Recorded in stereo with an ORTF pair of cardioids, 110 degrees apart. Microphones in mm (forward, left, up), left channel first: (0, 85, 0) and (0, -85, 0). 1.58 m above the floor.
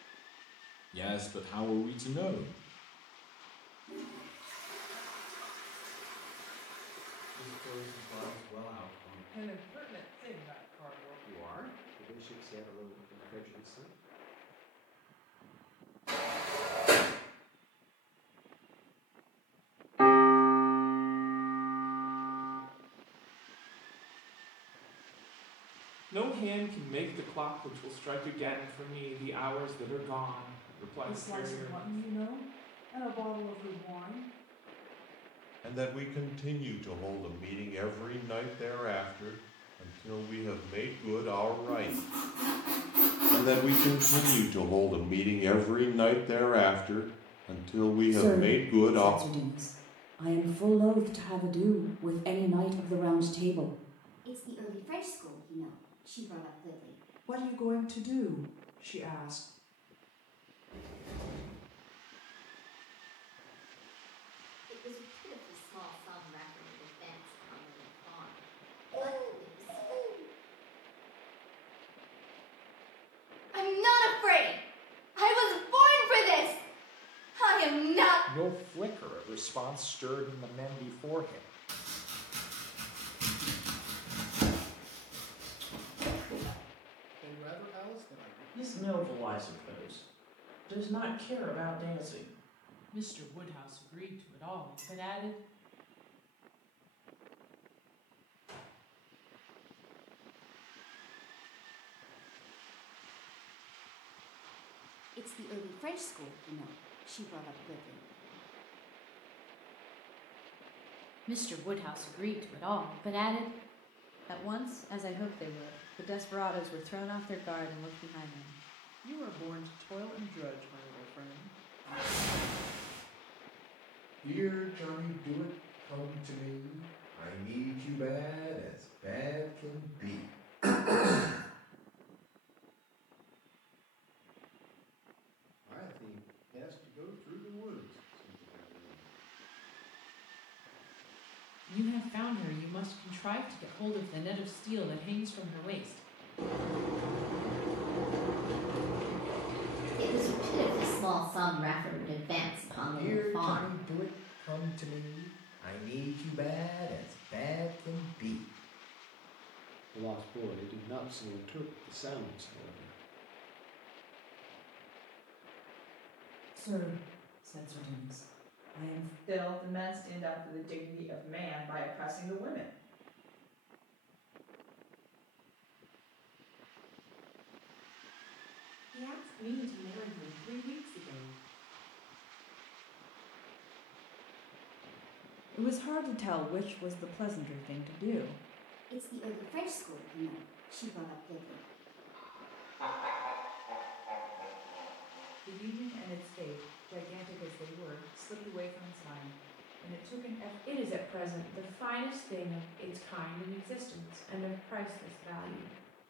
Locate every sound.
0.9 s a man speaking: 25° left, 0.6 m
3.9 s a toilet flushing: 35° right, 1.6 m
7.3 s a man speaking: 70° left, 0.9 m
9.3 s a woman speaking: 15° right, 1.0 m
11.2 s a man speaking: 10° right, 0.7 m
16.1 s a sliding door: 65° right, 1.8 m
20.0 s a piano: 30° right, 0.8 m
26.1 s a woman speaking: 30° right, 0.9 m
31.1 s a woman speaking: 15° left, 0.8 m
35.6 s a man speaking: straight ahead, 0.8 m
41.7 s a squeak: 65° right, 1.8 m
43.3 s a man speaking: 35° left, 0.5 m
48.1 s a woman speaking: 30° right, 0.8 m
54.2 s a woman speaking: 70° right, 1.2 m
57.3 s a woman speaking: 45° left, 0.7 m
60.7 s a cupboard door: 65° right, 1.6 m
64.7 s a woman speaking: 60° right, 1.9 m
68.9 s a bird: 50° right, 0.7 m
73.5 s a shout: 15° right, 0.8 m
78.3 s a man speaking: 5° right, 0.5 m
81.7 s chopping: 45° right, 0.7 m
87.2 s a man speaking: 50° right, 0.7 m
88.5 s a woman speaking: 45° right, 1.8 m
92.9 s a woman speaking: 5° right, 0.9 m
94.8 s a clink: 65° right, 1.6 m
98.5 s a gunshot: 40° right, 1.1 m
105.2 s a woman speaking: straight ahead, 0.5 m
111.3 s a woman speaking: 10° right, 0.6 m
114.3 s a woman speaking: 15° left, 0.5 m
119.0 s a woman speaking: 15° right, 0.6 m
121.8 s a whoosh: 35° right, 1.4 m
124.2 s a man speaking: 45° right, 1.5 m
130.6 s throat clearing: 55° right, 1.5 m
135.7 s a man speaking: 55° right, 1.3 m
141.7 s a woman speaking: 55° left, 0.8 m
146.4 s boiling: 40° right, 1.1 m
150.0 s a woman speaking: 35° right, 0.8 m
152.9 s a man speaking: 65° left, 0.9 m
159.9 s a man speaking: 30° right, 0.9 m
166.6 s a woman speaking: 45° right, 1.6 m
169.3 s a woman speaking: 65° right, 1.7 m
178.9 s a woman speaking: 60° right, 1.8 m
185.5 s a woman speaking: 40° left, 0.5 m
188.9 s a woman speaking: 70° right, 1.0 m
192.1 s laughter: 50° right, 1.4 m
195.5 s a woman speaking: 10° right, 0.8 m
200.7 s a woman speaking: 40° right, 1.4 m